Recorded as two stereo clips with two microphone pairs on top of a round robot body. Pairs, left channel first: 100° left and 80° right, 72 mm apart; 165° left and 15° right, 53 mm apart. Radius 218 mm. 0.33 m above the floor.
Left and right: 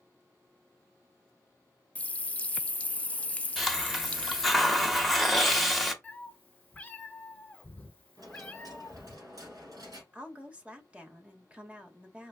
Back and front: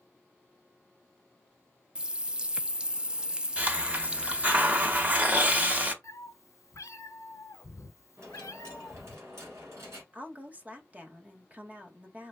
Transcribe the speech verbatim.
I'll go slap down and come out in the valley.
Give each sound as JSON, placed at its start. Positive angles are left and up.
{"t": 1.9, "sound": "a running tap", "azimuth_deg": 55, "distance_m": 0.6}
{"t": 3.6, "sound": "a hiss", "azimuth_deg": 20, "distance_m": 1.2}
{"t": 6.0, "sound": "a cat meowing", "azimuth_deg": 165, "distance_m": 1.0}
{"t": 8.2, "sound": "a dropped coin", "azimuth_deg": -50, "distance_m": 3.0}
{"t": 10.1, "sound": "a woman speaking", "azimuth_deg": -15, "distance_m": 1.5}